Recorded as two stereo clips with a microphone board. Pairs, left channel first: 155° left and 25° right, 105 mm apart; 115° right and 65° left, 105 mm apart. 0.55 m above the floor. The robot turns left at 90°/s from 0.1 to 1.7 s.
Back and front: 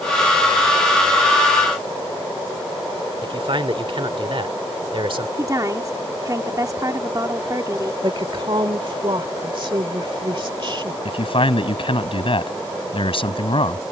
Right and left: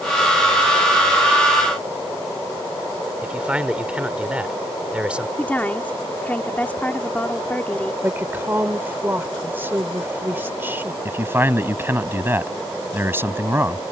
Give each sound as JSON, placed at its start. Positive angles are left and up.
{"t": 3.2, "sound": "a man speaking", "azimuth_deg": -10}
{"t": 5.4, "sound": "a woman speaking", "azimuth_deg": -50}
{"t": 8.0, "sound": "a woman speaking", "azimuth_deg": 0}
{"t": 11.1, "sound": "a man speaking", "azimuth_deg": 135}